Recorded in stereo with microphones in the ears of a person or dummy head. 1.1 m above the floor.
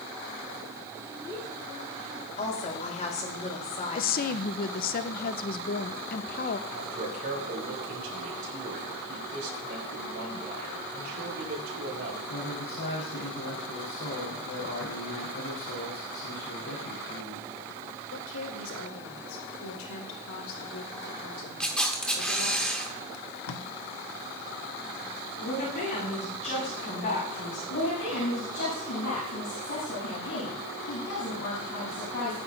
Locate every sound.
0.9 s a woman speaking: 25° right (ahead or behind), 4.5 m
2.4 s a woman speaking: 35° left (ahead or behind), 5 m
4.0 s a woman speaking: 40° left (ahead or behind), 0.5 m
6.7 s a man speaking: 55° right (ahead or behind), 6 m
12.3 s a man speaking: 60° left (ahead or behind), 3.5 m
18.1 s a woman speaking: 75° left (ahead or behind), 4 m
21.6 s a camera shutter: centre (ahead or behind), 1.4 m
23.1 s tape being pulled: 65° left (ahead or behind), 1.1 m
25.4 s a woman speaking: 40° left (ahead or behind), 9 m
27.7 s a woman speaking: 50° left (ahead or behind), 7.5 m